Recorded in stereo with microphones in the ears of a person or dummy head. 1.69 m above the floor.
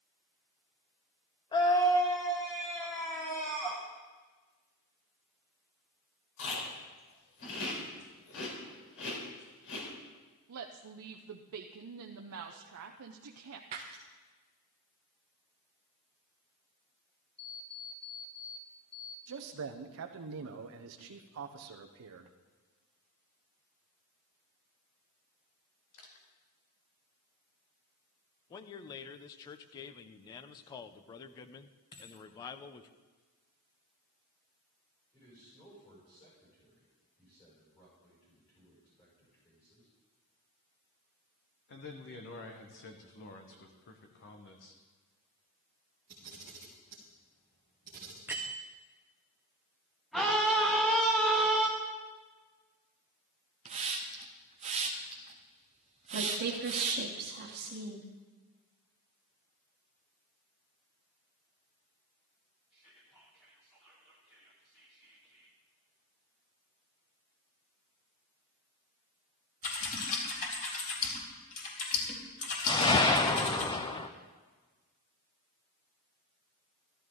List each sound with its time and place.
1.5 s a scream: 20° left (ahead or behind), 0.6 m; by 3.8 s 5° left (ahead or behind), 1.9 m
6.4 s chewing: 70° left (ahead or behind), 4 m
10.5 s a woman speaking: 75° right (ahead or behind), 0.8 m
13.7 s breaking glass: 20° right (ahead or behind), 0.8 m
17.4 s an alarm clock: centre (ahead or behind), 1.8 m
19.3 s a man speaking: 65° right (ahead or behind), 1.0 m
25.9 s crushing: 65° left (ahead or behind), 1.9 m
28.5 s a man speaking: 20° left (ahead or behind), 0.6 m
31.9 s a dropped coin: 20° left (ahead or behind), 1.6 m
35.1 s a man speaking: 20° left (ahead or behind), 6.5 m
41.7 s a man speaking: 50° left (ahead or behind), 1.3 m
46.1 s a camera shutter: 20° right (ahead or behind), 1.6 m
48.3 s a bell: 10° right (ahead or behind), 0.5 m
50.1 s a scream: centre (ahead or behind), 1.9 m
53.6 s a hiss: 35° right (ahead or behind), 0.9 m
56.1 s a woman speaking: 55° right (ahead or behind), 1.3 m
62.7 s whispering: 5° right (ahead or behind), 3.5 m
69.6 s typing on a keyboard: 45° left (ahead or behind), 3.5 m
72.7 s a whoosh: 15° left (ahead or behind), 0.6 m